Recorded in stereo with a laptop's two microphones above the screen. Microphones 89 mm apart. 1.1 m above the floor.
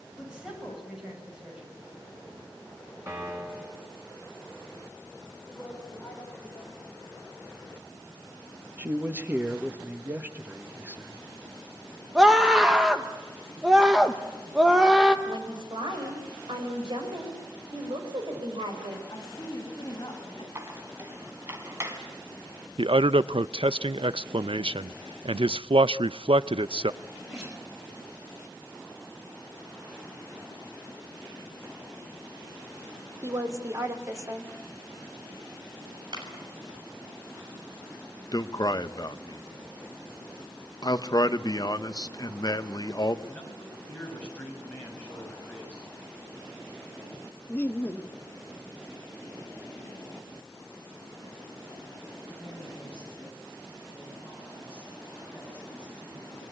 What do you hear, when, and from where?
0.1 s a woman speaking: 10° right (ahead or behind), 7.5 m
3.1 s a piano: 30° right (ahead or behind), 5 m
5.5 s a woman speaking: 15° left (ahead or behind), 4 m
8.8 s a man speaking: 20° right (ahead or behind), 1.8 m
12.2 s a scream: 10° right (ahead or behind), 0.8 m
15.2 s a woman speaking: 65° right (ahead or behind), 4.5 m
19.1 s a woman speaking: 40° left (ahead or behind), 7 m
20.6 s a squeak: 30° right (ahead or behind), 2.5 m
22.8 s a man speaking: 90° right, 0.5 m
27.0 s a sneeze: 25° right (ahead or behind), 5 m
33.2 s a woman speaking: 35° right (ahead or behind), 2.5 m
36.1 s a clap: 60° right (ahead or behind), 6 m
38.3 s a man speaking: 45° left (ahead or behind), 0.8 m
43.3 s a man speaking: 15° left (ahead or behind), 6.5 m
47.5 s laughter: 20° left (ahead or behind), 0.7 m
52.4 s a woman speaking: 10° right (ahead or behind), 8.5 m